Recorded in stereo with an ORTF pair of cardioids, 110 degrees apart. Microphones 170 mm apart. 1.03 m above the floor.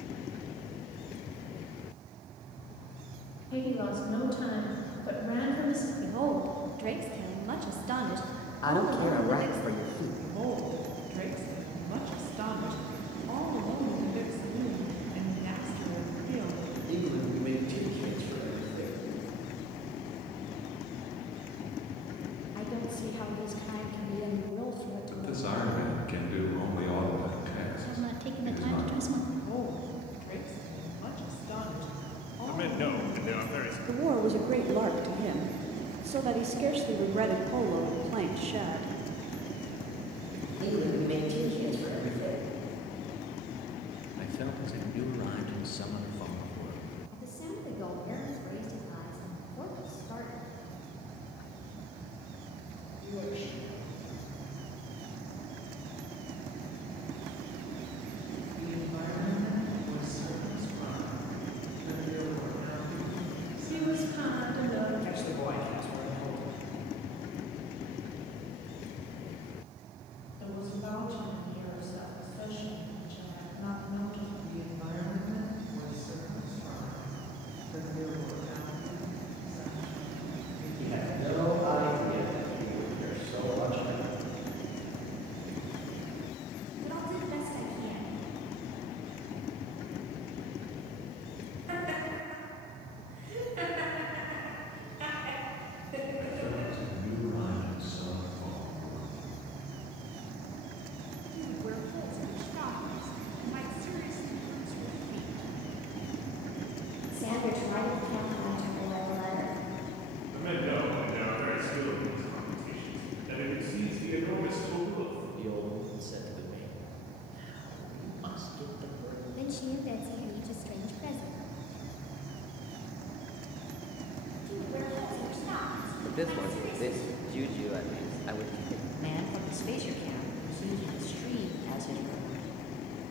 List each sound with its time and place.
3.5 s a woman speaking: 25° left, 1.4 m
6.0 s a woman speaking: 50° right, 0.7 m
8.6 s a man speaking: 25° left, 0.5 m
10.2 s a woman speaking: 50° right, 0.9 m
16.7 s a man speaking: 50° right, 1.3 m
22.6 s a woman speaking: 25° left, 0.9 m
25.1 s a man speaking: 55° left, 1.2 m
27.8 s a woman speaking: 40° right, 0.6 m
29.3 s a woman speaking: 45° left, 0.9 m
32.5 s a man speaking: 65° left, 0.6 m
33.9 s a woman speaking: 40° right, 0.6 m
40.5 s a man speaking: 40° right, 1.6 m
44.2 s a man speaking: 60° left, 0.6 m
47.1 s a woman speaking: 20° left, 0.8 m
53.0 s a man speaking: 35° left, 2 m
58.5 s a woman speaking: 55° right, 1.6 m
63.7 s a woman speaking: 65° right, 0.8 m
65.0 s a man speaking: 70° left, 1.2 m
70.4 s a woman speaking: 60° left, 1.9 m
74.4 s a woman speaking: 10° right, 1.1 m
80.8 s a man speaking: 45° right, 1.8 m
86.8 s a woman speaking: 65° right, 0.6 m
91.7 s laughter: 45° right, 2 m
96.2 s a man speaking: 70° left, 1.3 m
101.3 s a woman speaking: 70° right, 0.5 m
107.1 s a woman speaking: 45° left, 0.9 m
110.3 s a man speaking: 65° right, 1.0 m
115.3 s a man speaking: 50° right, 1.0 m
119.4 s a woman speaking: 60° left, 0.6 m
124.5 s a woman speaking: 35° right, 1.3 m
126.0 s a man speaking: 5° left, 0.5 m
128.9 s a woman speaking: 45° left, 0.7 m